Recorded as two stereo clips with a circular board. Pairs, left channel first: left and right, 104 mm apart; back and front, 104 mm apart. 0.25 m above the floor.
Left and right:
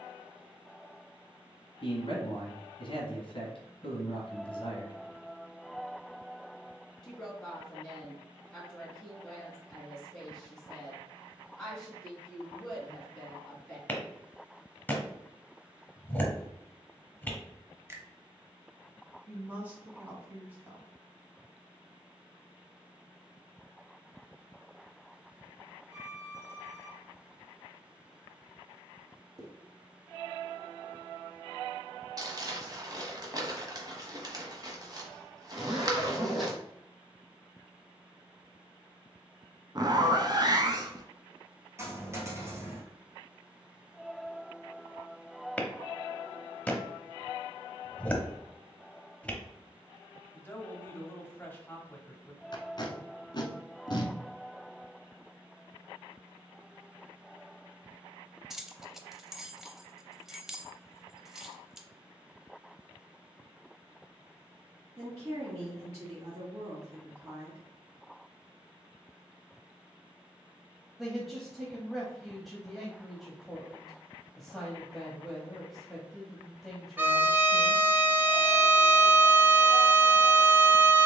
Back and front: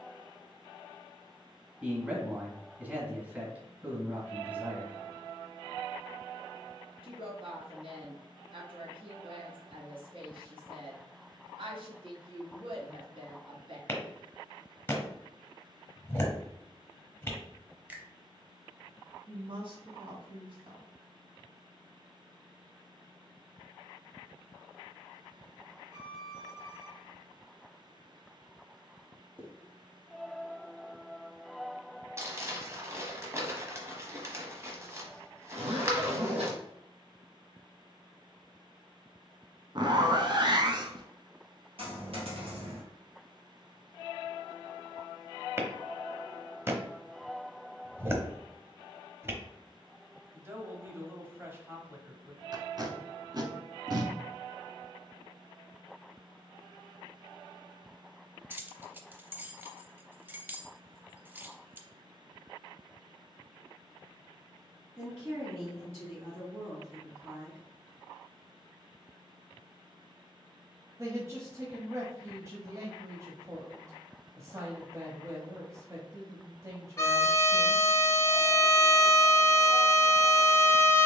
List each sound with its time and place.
1.8 s a man speaking: 75° left, 1.7 m
7.0 s a woman speaking: 10° left, 2.5 m
13.9 s a clap: 140° left, 1.1 m
17.9 s a finger snap: 55° right, 0.8 m
19.3 s a woman speaking: 20° right, 1.8 m
25.9 s a violin: 40° right, 2 m
29.4 s a zipper: 70° right, 1.0 m
32.2 s crumpling: 55° right, 1.0 m
35.5 s a zipper: straight ahead, 1.4 m
39.8 s a zipper: 40° right, 0.7 m
41.8 s a dropped coin: 25° right, 1.9 m
45.6 s a clap: 30° left, 0.8 m
50.3 s a man speaking: 40° left, 1.1 m
52.5 s tape being pulled: 45° left, 0.9 m
58.5 s keys jangling: 10° right, 0.6 m
65.0 s a woman speaking: 55° right, 1.9 m
71.0 s a man speaking: straight ahead, 1.0 m
77.0 s a violin: 145° right, 0.6 m